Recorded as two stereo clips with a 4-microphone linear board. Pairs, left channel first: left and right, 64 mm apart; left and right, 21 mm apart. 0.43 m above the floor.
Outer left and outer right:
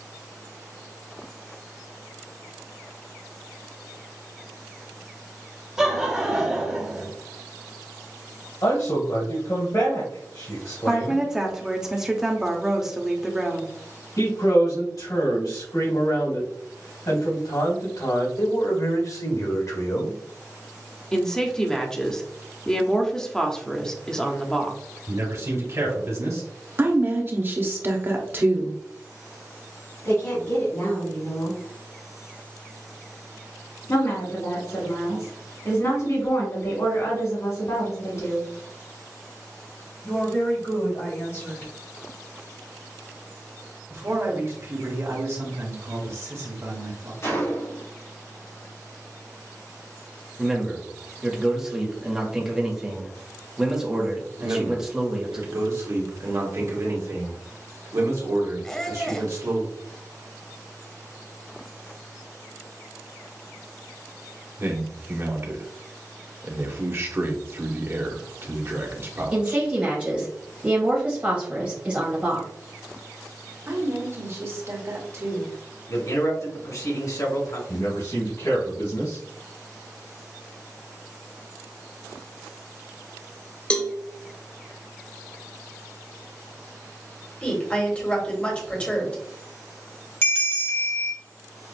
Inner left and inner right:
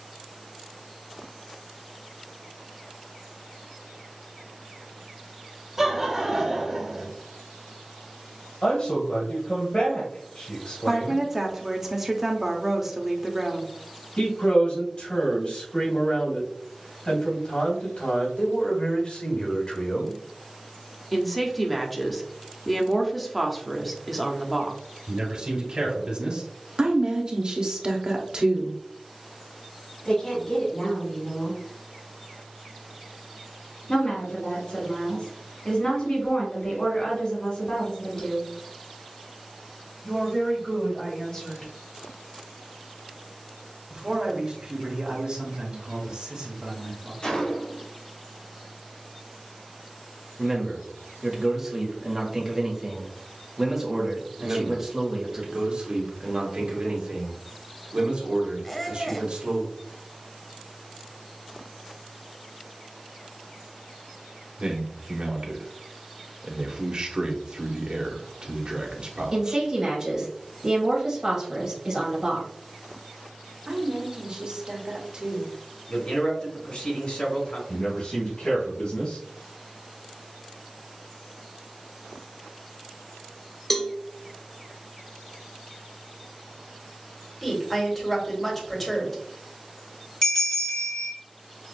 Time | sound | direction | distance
5.8 | laughter | 10° right (ahead or behind) | 2 m
8.6 | a man speaking | 60° left (ahead or behind) | 1.6 m
10.9 | a woman speaking | 10° right (ahead or behind) | 0.8 m
14.2 | a man speaking | 70° left (ahead or behind) | 2.5 m
18.4 | a man speaking | 55° left (ahead or behind) | 1.2 m
21.1 | a woman speaking | 5° left (ahead or behind) | 0.8 m
25.1 | a man speaking | 50° right (ahead or behind) | 2 m
26.8 | a woman speaking | 35° right (ahead or behind) | 0.9 m
30.1 | a woman speaking | 45° left (ahead or behind) | 1.9 m
33.9 | a woman speaking | 55° left (ahead or behind) | 2 m
40.0 | a woman speaking | 35° left (ahead or behind) | 2 m
43.9 | a man speaking | 45° right (ahead or behind) | 1.6 m
47.2 | a gunshot | 45° left (ahead or behind) | 1.8 m
50.4 | a man speaking | 10° right (ahead or behind) | 1.3 m
54.4 | a man speaking | 50° right (ahead or behind) | 1.6 m
58.6 | a squeak | 10° left (ahead or behind) | 0.7 m
64.6 | a man speaking | 40° right (ahead or behind) | 1.0 m
69.3 | a woman speaking | 20° right (ahead or behind) | 1.8 m
73.7 | a woman speaking | 45° right (ahead or behind) | 1.6 m
75.9 | a man speaking | 55° left (ahead or behind) | 2 m
77.7 | a man speaking | 70° left (ahead or behind) | 2.5 m
83.7 | a cowbell | 15° left (ahead or behind) | 0.6 m
87.4 | a woman speaking | 15° left (ahead or behind) | 1.7 m
90.2 | a bell | 35° left (ahead or behind) | 1.9 m